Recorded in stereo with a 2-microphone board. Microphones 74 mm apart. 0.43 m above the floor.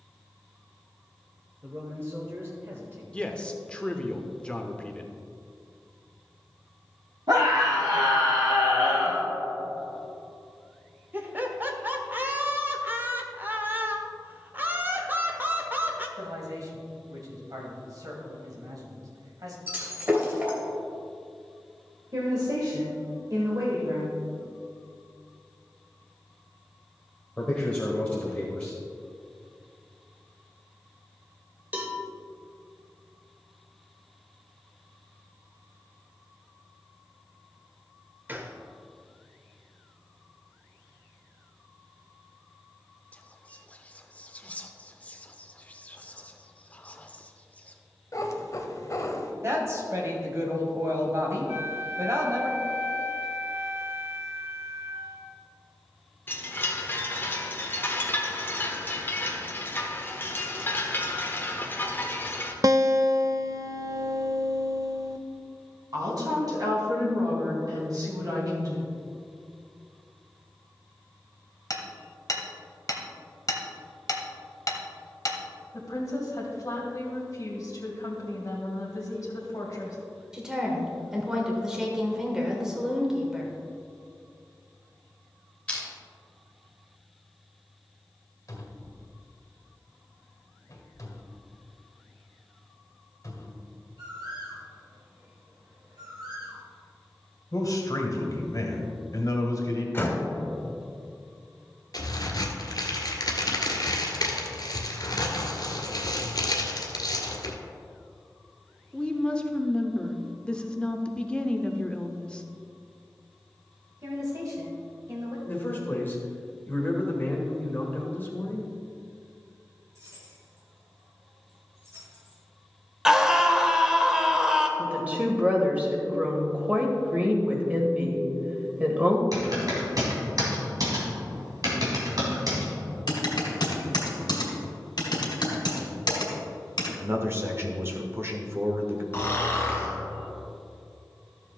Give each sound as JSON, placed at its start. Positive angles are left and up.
{"t": 1.6, "sound": "a man speaking", "side_deg": -35, "distance_m": 1.2}
{"t": 3.1, "sound": "a man speaking", "side_deg": 15, "distance_m": 0.8}
{"t": 7.3, "sound": "a scream", "side_deg": -75, "distance_m": 3.5}
{"t": 11.1, "sound": "laughter", "side_deg": -25, "distance_m": 1.1}
{"t": 16.2, "sound": "a man speaking", "side_deg": -55, "distance_m": 2.0}
{"t": 19.7, "sound": "breaking glass", "side_deg": -25, "distance_m": 3.0}
{"t": 22.1, "sound": "a woman speaking", "side_deg": -55, "distance_m": 1.7}
{"t": 27.4, "sound": "a man speaking", "side_deg": 20, "distance_m": 1.4}
{"t": 31.7, "sound": "a cowbell", "side_deg": -20, "distance_m": 1.2}
{"t": 38.3, "sound": "a gunshot", "side_deg": -25, "distance_m": 0.9}
{"t": 43.1, "sound": "whispering", "side_deg": 20, "distance_m": 0.8}
{"t": 48.1, "sound": "a cat meowing", "side_deg": 50, "distance_m": 1.0}
{"t": 49.4, "sound": "a woman speaking", "side_deg": -40, "distance_m": 2.0}
{"t": 51.5, "sound": "a flute", "side_deg": -35, "distance_m": 1.4}
{"t": 56.3, "sound": "a chime", "side_deg": 30, "distance_m": 1.0}
{"t": 62.6, "sound": "a guitar", "side_deg": -50, "distance_m": 0.5}
{"t": 65.9, "sound": "a woman speaking", "side_deg": -55, "distance_m": 4.0}
{"t": 71.7, "sound": "hammering", "side_deg": 50, "distance_m": 1.0}
{"t": 75.7, "sound": "a woman speaking", "side_deg": 45, "distance_m": 2.5}
{"t": 80.3, "sound": "a woman speaking", "side_deg": -5, "distance_m": 1.7}
{"t": 85.7, "sound": "crushing", "side_deg": 15, "distance_m": 3.0}
{"t": 88.5, "sound": "a cupboard door", "side_deg": 50, "distance_m": 2.0}
{"t": 94.0, "sound": "a bird", "side_deg": -85, "distance_m": 4.0}
{"t": 97.5, "sound": "a man speaking", "side_deg": 55, "distance_m": 2.0}
{"t": 99.9, "sound": "a door slam", "side_deg": 30, "distance_m": 1.5}
{"t": 101.9, "sound": "a crack", "side_deg": 65, "distance_m": 1.5}
{"t": 108.9, "sound": "a woman speaking", "side_deg": 15, "distance_m": 0.7}
{"t": 114.0, "sound": "a woman speaking", "side_deg": -50, "distance_m": 3.0}
{"t": 115.5, "sound": "a man speaking", "side_deg": 25, "distance_m": 1.7}
{"t": 120.0, "sound": "keys jangling", "side_deg": -40, "distance_m": 3.5}
{"t": 123.0, "sound": "a scream", "side_deg": -10, "distance_m": 1.2}
{"t": 124.8, "sound": "a woman speaking", "side_deg": -20, "distance_m": 1.8}
{"t": 129.3, "sound": "typing on a keyboard", "side_deg": -55, "distance_m": 2.5}
{"t": 133.1, "sound": "typing on a keyboard", "side_deg": 75, "distance_m": 2.0}
{"t": 137.0, "sound": "a man speaking", "side_deg": -35, "distance_m": 1.2}
{"t": 139.1, "sound": "snoring", "side_deg": 30, "distance_m": 2.0}